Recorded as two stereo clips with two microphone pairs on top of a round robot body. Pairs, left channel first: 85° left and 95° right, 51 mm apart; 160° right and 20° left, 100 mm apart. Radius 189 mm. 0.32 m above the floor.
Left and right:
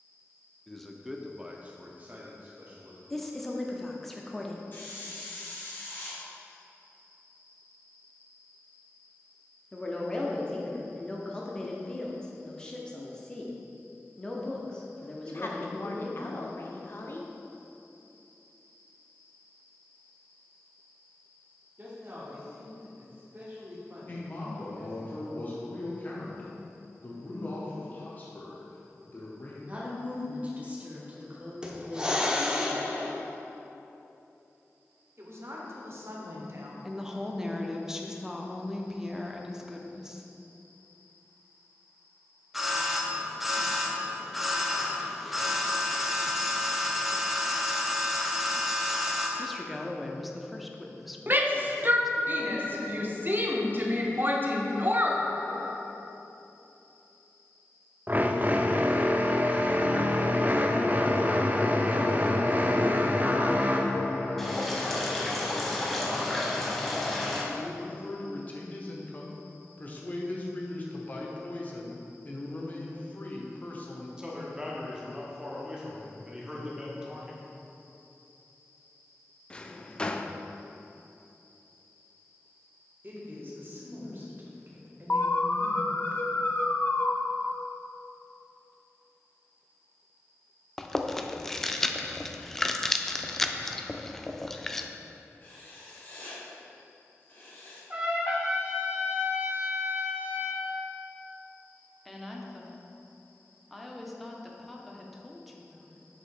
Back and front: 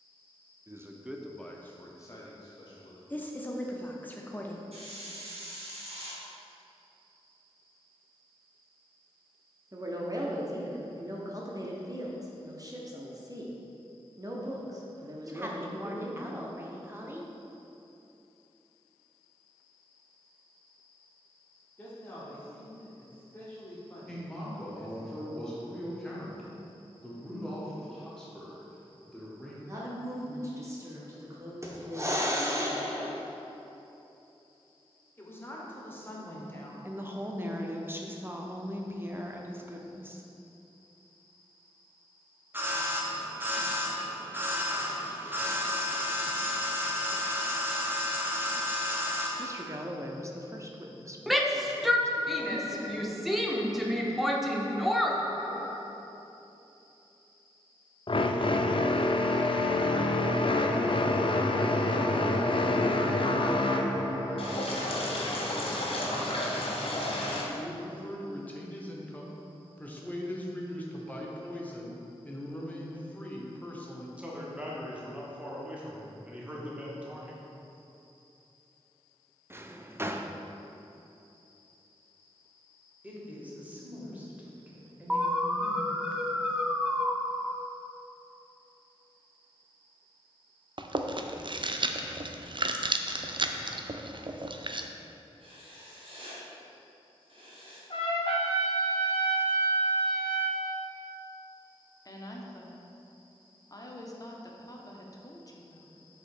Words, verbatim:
This is a LibriVox recording. There were no railways either, and no cultivated fields, no ships on the sea, no books, for there was you no... You haven't worn it out already, Polly? King Mamba, however, was a real character, the Rudolph of Habsburg, the ring... Not a movement disturbed the closed building. It was not until the sun went down. In the whole narrative, she saw only Pierre and his goodness. Mister Galloway was the first witness. Mister Penis, you seem to be pointing north. Would they prefer to retain his income, persuade his readers to buy poison, and remain free personally? Southern batteries were not far away from him, and he heard the men talking. It is a similar certificate, and a new... And I thought, I always thought that Papa had told you about it.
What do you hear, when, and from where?
0.7 s a man speaking: 15° left, 0.9 m; by 3.0 s 135° right, 1.4 m
3.1 s a woman speaking: 160° left, 0.9 m
4.7 s a hiss: 35° left, 1.9 m
9.7 s a woman speaking: 25° left, 1.1 m
15.3 s a woman speaking: 80° left, 1.2 m
21.8 s a man speaking: 95° right, 1.7 m
24.1 s a man speaking: 120° left, 1.5 m
29.6 s a woman speaking: 40° right, 1.9 m
31.6 s a hiss: 30° right, 1.2 m
35.2 s a woman speaking: 95° right, 1.6 m
36.8 s a woman speaking: 25° right, 0.9 m
42.5 s a doorbell: 15° right, 1.3 m
49.4 s a woman speaking: 5° right, 0.9 m
51.3 s a shout: 70° right, 1.1 m
58.1 s a drill: 145° right, 0.7 m
64.4 s dripping: 170° left, 1.0 m
67.5 s a man speaking: 130° left, 1.4 m
74.2 s a man speaking: 45° right, 1.5 m
79.5 s a drawer: 50° left, 0.7 m
83.0 s a woman speaking: 55° right, 1.7 m
85.1 s an alarm: 95° left, 0.9 m
90.8 s chewing: 5° left, 0.6 m
95.4 s writing: 40° left, 2 m
97.9 s a trumpet: 160° right, 1.5 m
102.0 s a woman speaking: 170° left, 1.1 m